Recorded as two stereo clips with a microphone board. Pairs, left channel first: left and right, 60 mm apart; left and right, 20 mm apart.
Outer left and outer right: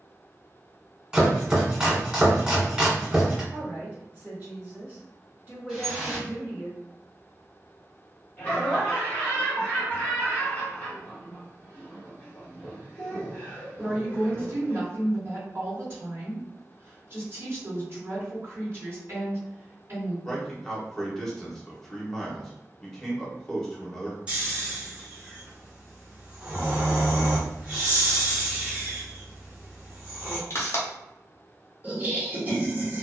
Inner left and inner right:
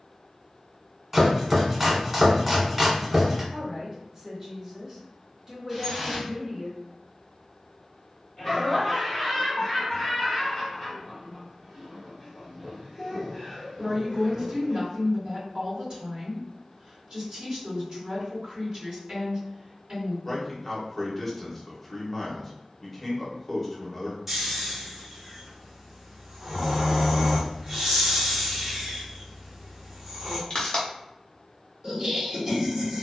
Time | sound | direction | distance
1.1 | chopping | 15° right (ahead or behind) | 1.6 m
3.5 | a woman speaking | 30° right (ahead or behind) | 1.5 m
5.7 | dripping | 10° right (ahead or behind) | 1.7 m
8.4 | laughter | 25° left (ahead or behind) | 1.1 m
13.8 | a woman speaking | 40° right (ahead or behind) | 1.7 m
20.2 | a man speaking | 10° left (ahead or behind) | 0.8 m
24.3 | snoring | 20° right (ahead or behind) | 1.3 m
30.5 | a pop | 50° left (ahead or behind) | 0.9 m
31.8 | laughter | 30° right (ahead or behind) | 1.3 m